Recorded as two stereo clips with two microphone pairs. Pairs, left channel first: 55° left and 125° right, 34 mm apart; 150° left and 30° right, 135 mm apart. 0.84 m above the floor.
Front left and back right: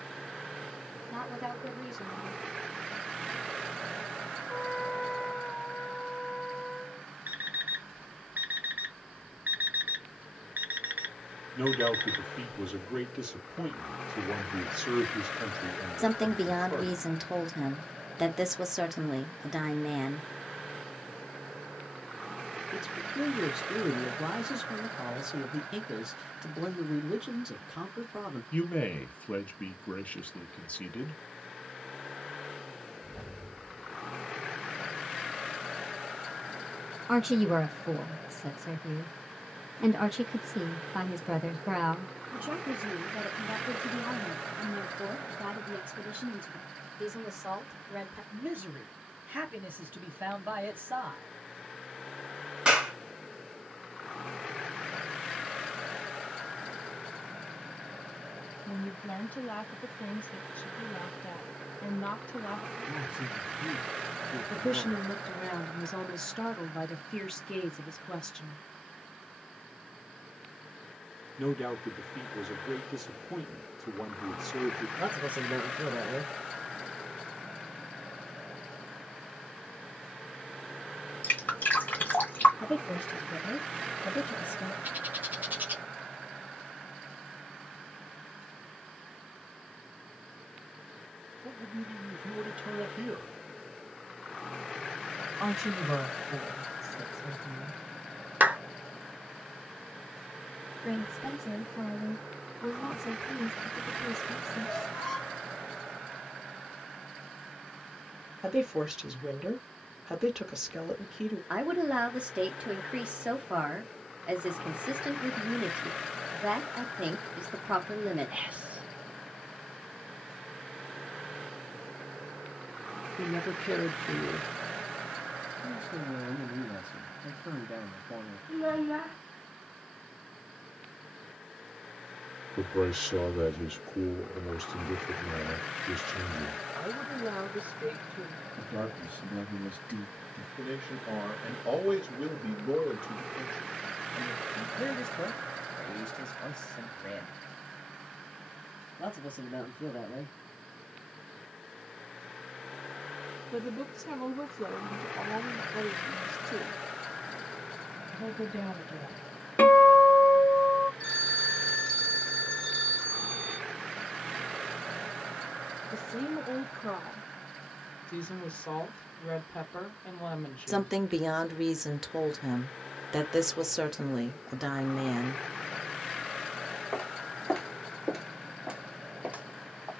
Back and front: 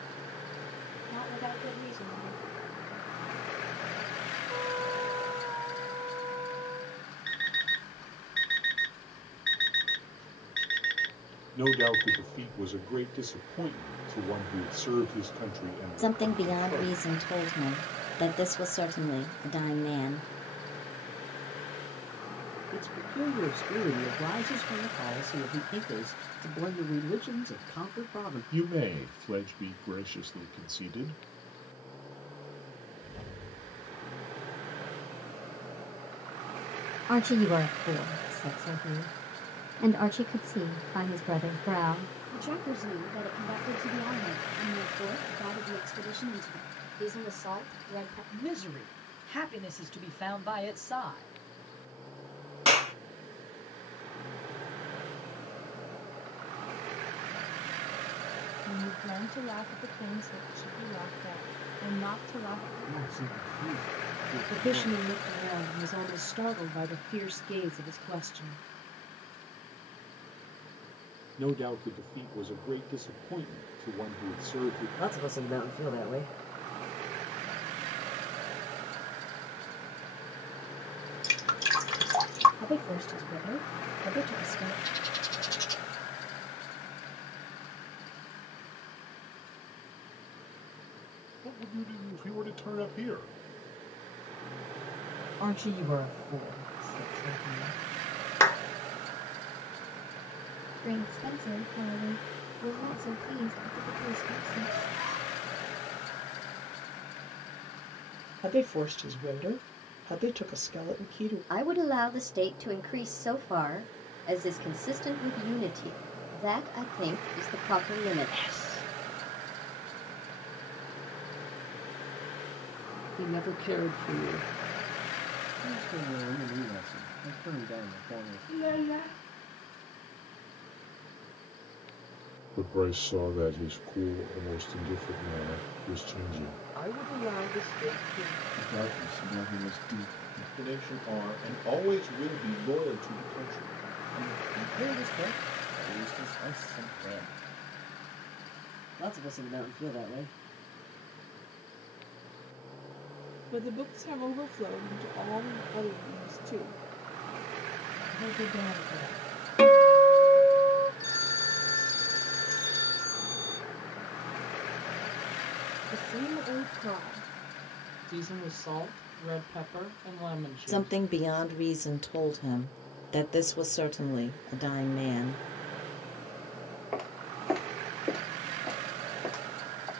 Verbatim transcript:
Not without good reason, though. No doubt the defeat was a great disappointment to one who had served his country. And something beyond reason told him that this was certainly a dying man. Its peculiar obscurity arises from the policy of the Incas to blend the religions of conquered provinces. You may, Fledgeby graciously conceded. Archie, you are a fool, said Sir Hugh. And Archie could see by his brother's brow. The trackers knew that it conducted to the island, and therefore guided the expedition into it. Is the salt, red pepper? Misery. Happiness is to be found by its side. When you've learned to laugh at the things that should be laughed at, and not to laugh at the long sentence, please. The fisherman looked around and was almost startled by the fierce gaze of his questioner. No doubt the defeat was a great disappointment to one who had served his... Lots of us in the mountain feel that way. Pepe finished his river. Pepe took a spin at... What would you do if he were to turn up here? Archie, you are a fool, said Sir Hugh. Graham Spencer, however, was not so pleased at the proposed absence. Pepe forced his winder. Pepe took a skeleton key to... I would allow the state to increase so far as is consistent with unity. That, I think, is the proper limit. Yes. He never cared for you. Once we learned a new lesson and turned down the corner. La la. But Bryce saw that his cool, almost indifferent manner was changing. I would allow the state to... The darkness about him was deep. The nation are and always will be loyal to the country. And he cleared his throat, raised his voice, and read. Lots of us in the mountain feel that way. But the books have overflowed into all the other rooms, too. He'll go down again. The same old cry. Season with salt, red pepper, and lemon juice. Something beyond reason told him that this was certainly a dying man.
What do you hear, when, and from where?
1.1 s a woman speaking: 155° left, 1.0 m
4.5 s a trumpet: straight ahead, 0.8 m
7.3 s an alarm clock: 120° right, 0.5 m
11.6 s a man speaking: 65° right, 1.4 m
16.0 s a woman speaking: 160° left, 0.6 m
22.7 s a man speaking: 155° right, 0.7 m
28.5 s a man speaking: 15° left, 0.6 m
33.0 s a whoosh: 35° right, 1.5 m
37.1 s a woman speaking: 40° right, 0.6 m
42.3 s a woman speaking: 90° right, 1.0 m
47.0 s a woman speaking: 45° right, 1.5 m
48.3 s a man speaking: 110° right, 1.4 m
52.6 s a clap: 65° right, 1.3 m
58.7 s a woman speaking: 80° left, 0.8 m
62.8 s a man speaking: 60° right, 1.4 m
64.5 s a woman speaking: 15° right, 1.0 m
71.4 s a man speaking: 40° right, 1.1 m
75.0 s a man speaking: 135° right, 0.7 m
81.2 s dripping: 30° left, 1.3 m
82.6 s a woman speaking: 50° left, 1.2 m
84.8 s a bird: 140° right, 0.7 m
91.4 s a man speaking: 120° right, 1.0 m
95.4 s a woman speaking: 40° right, 1.6 m
98.4 s a clap: 135° right, 0.7 m
100.8 s a woman speaking: 40° right, 1.7 m
104.7 s a squeak: 25° right, 1.4 m
108.4 s a woman speaking: 50° right, 1.2 m
111.5 s a woman speaking: 80° right, 1.0 m
118.3 s whispering: 110° right, 0.6 m
123.2 s a woman speaking: 115° left, 0.6 m
125.6 s a man speaking: 65° right, 0.9 m
128.5 s a child speaking: 170° left, 0.6 m
132.6 s a man speaking: 35° right, 1.3 m
136.8 s a woman speaking: 130° right, 0.8 m
138.6 s a man speaking: 110° right, 1.6 m
140.6 s a man speaking: 65° right, 1.3 m
144.6 s a man speaking: 5° right, 0.9 m
149.0 s a man speaking: 25° left, 1.5 m
153.5 s a woman speaking: 25° right, 0.9 m
158.1 s a woman speaking: 140° left, 1.2 m
159.6 s a guitar: 65° left, 0.7 m
161.0 s a phone ringing: 5° right, 0.7 m
165.9 s a woman speaking: 25° right, 1.3 m
168.1 s a woman speaking: 10° left, 1.1 m
170.7 s a woman speaking: 155° left, 0.6 m
176.9 s footsteps: 65° left, 1.0 m; by 179.9 s 105° right, 1.5 m